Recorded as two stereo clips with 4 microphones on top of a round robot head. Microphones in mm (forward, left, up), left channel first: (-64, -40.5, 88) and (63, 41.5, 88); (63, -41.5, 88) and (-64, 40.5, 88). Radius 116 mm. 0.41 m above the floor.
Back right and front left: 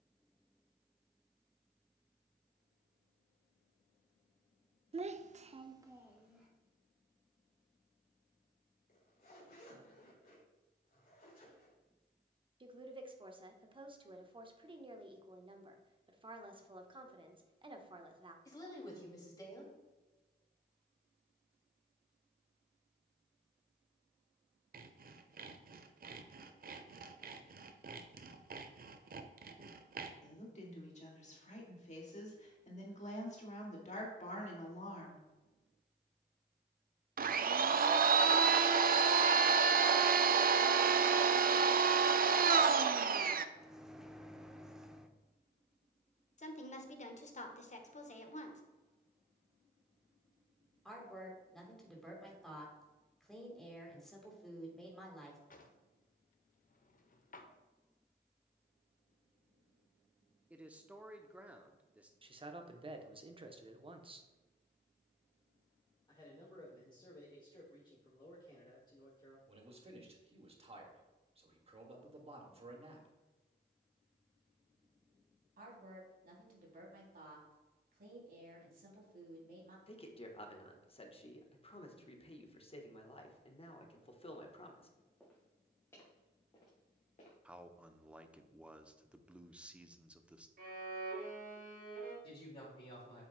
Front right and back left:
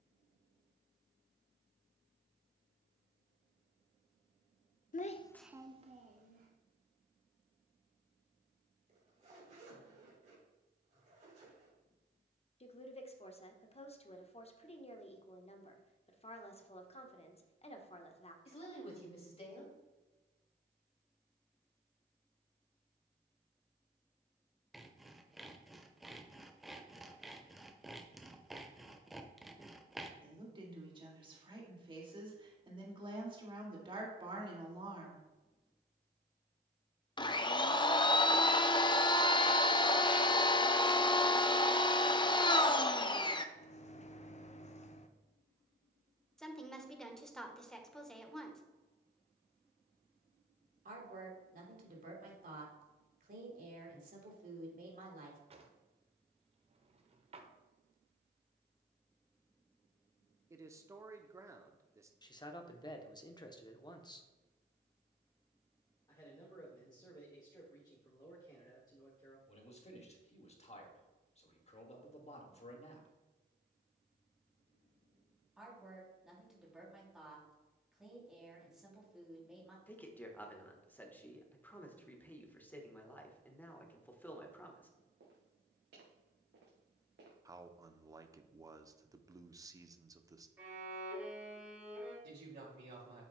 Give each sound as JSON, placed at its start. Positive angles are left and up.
{"t": 4.9, "sound": "a child speaking", "azimuth_deg": -10, "distance_m": 0.7}
{"t": 8.9, "sound": "a zipper", "azimuth_deg": -170, "distance_m": 3.0}
{"t": 12.6, "sound": "a woman speaking", "azimuth_deg": -10, "distance_m": 1.2}
{"t": 18.4, "sound": "a woman speaking", "azimuth_deg": -80, "distance_m": 2.5}
{"t": 24.7, "sound": "sawing", "azimuth_deg": 60, "distance_m": 0.7}
{"t": 30.2, "sound": "a woman speaking", "azimuth_deg": -165, "distance_m": 1.9}
{"t": 37.2, "sound": "a blender", "azimuth_deg": 25, "distance_m": 0.6}
{"t": 43.5, "sound": "a microwave", "azimuth_deg": -50, "distance_m": 0.7}
{"t": 46.4, "sound": "a woman speaking", "azimuth_deg": -120, "distance_m": 1.3}
{"t": 50.9, "sound": "a woman speaking", "azimuth_deg": 125, "distance_m": 3.0}
{"t": 55.5, "sound": "a drawer", "azimuth_deg": -165, "distance_m": 1.0}
{"t": 60.5, "sound": "a man speaking", "azimuth_deg": 105, "distance_m": 0.8}
{"t": 62.2, "sound": "a man speaking", "azimuth_deg": 10, "distance_m": 1.0}
{"t": 66.1, "sound": "a man speaking", "azimuth_deg": -90, "distance_m": 1.7}
{"t": 69.5, "sound": "a man speaking", "azimuth_deg": -5, "distance_m": 1.7}
{"t": 75.6, "sound": "a woman speaking", "azimuth_deg": 60, "distance_m": 3.0}
{"t": 79.9, "sound": "a man speaking", "azimuth_deg": -110, "distance_m": 1.3}
{"t": 85.2, "sound": "footsteps", "azimuth_deg": 125, "distance_m": 3.5}
{"t": 87.5, "sound": "a man speaking", "azimuth_deg": 110, "distance_m": 0.8}
{"t": 90.6, "sound": "a violin", "azimuth_deg": 70, "distance_m": 3.5}
{"t": 92.2, "sound": "a man speaking", "azimuth_deg": 160, "distance_m": 3.5}